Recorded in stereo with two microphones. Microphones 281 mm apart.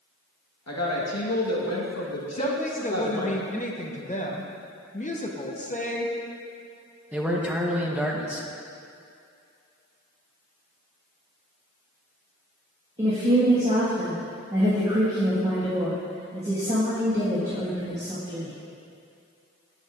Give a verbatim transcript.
I got a tingle that went from the... Some things that wouldn't mean anything to them. Musicals, say... They were eternally in darkness. In a few weeks after, I heard the creaking of my door, as if someone in Dillage opened a softly.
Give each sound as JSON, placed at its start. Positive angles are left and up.
{"t": 0.7, "sound": "a woman speaking", "side_deg": 60, "distance_m": 1.4}
{"t": 2.3, "sound": "a woman speaking", "side_deg": 25, "distance_m": 0.8}
{"t": 7.1, "sound": "a man speaking", "side_deg": -5, "distance_m": 0.8}
{"t": 13.0, "sound": "a woman speaking", "side_deg": -20, "distance_m": 1.5}